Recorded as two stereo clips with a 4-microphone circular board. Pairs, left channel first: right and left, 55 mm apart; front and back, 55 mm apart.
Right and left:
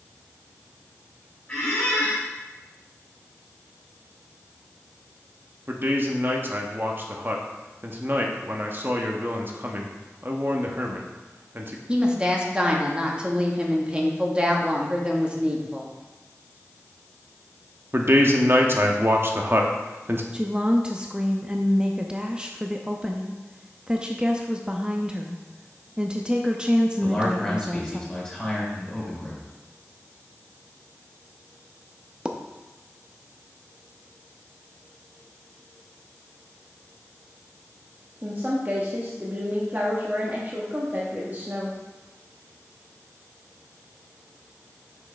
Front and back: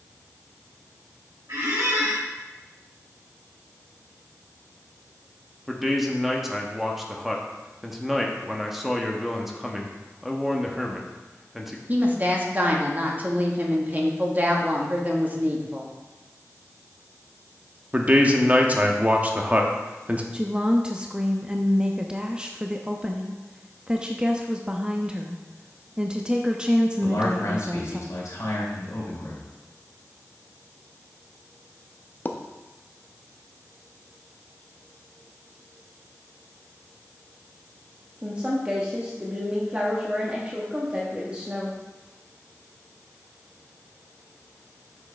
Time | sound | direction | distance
1.5 | a squeak | 155° right | 3 m
5.7 | a man speaking | 95° left | 1.0 m
11.9 | a woman speaking | 150° left | 1.2 m
17.9 | a man speaking | 120° left | 0.8 m
20.3 | a woman speaking | 130° left | 0.5 m
27.0 | a man speaking | 5° right | 3 m
32.2 | a pop | 30° left | 0.6 m
38.2 | a woman speaking | 120° left | 1.0 m